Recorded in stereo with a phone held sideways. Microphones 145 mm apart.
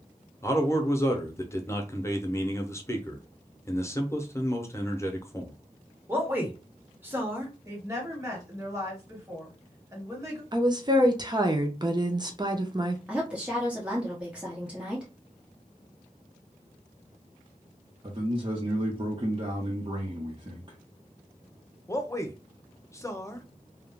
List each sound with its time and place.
0.4 s a man speaking: 20° left (ahead or behind), 0.6 m
6.1 s a man speaking: 15° right (ahead or behind), 1.2 m
7.7 s a woman speaking: 20° right (ahead or behind), 1.4 m
10.5 s a woman speaking: 30° right (ahead or behind), 0.5 m
13.1 s a woman speaking: 10° right (ahead or behind), 0.9 m
18.0 s a man speaking: 35° right (ahead or behind), 0.6 m
21.9 s a man speaking: 20° left (ahead or behind), 0.6 m